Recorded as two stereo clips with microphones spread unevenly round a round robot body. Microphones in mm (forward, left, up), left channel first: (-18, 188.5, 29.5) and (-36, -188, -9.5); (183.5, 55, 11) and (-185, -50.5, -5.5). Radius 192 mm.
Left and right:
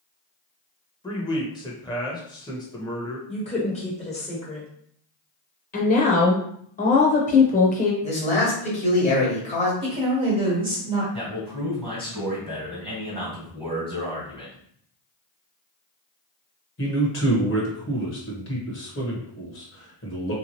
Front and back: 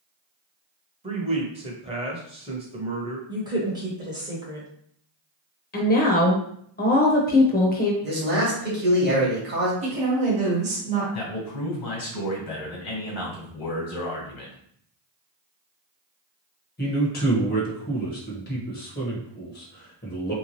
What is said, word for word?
Three weeks had passed since the murder. You couldn't keep it a secret. And now, all the people came. This last peculiarity caused. He can only lose, not. That will prove my story better than any amount of words or argument. He knew, too, where the coolest and deepest swimming pools and the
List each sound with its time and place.
1.0 s a man speaking: 160° left, 0.9 m
3.3 s a woman speaking: 145° left, 1.3 m
5.7 s a woman speaking: 40° left, 0.9 m
8.0 s a man speaking: 155° left, 1.8 m
9.8 s a woman speaking: 130° right, 1.2 m
11.1 s a man speaking: 10° left, 2 m
16.8 s a man speaking: 55° left, 1.2 m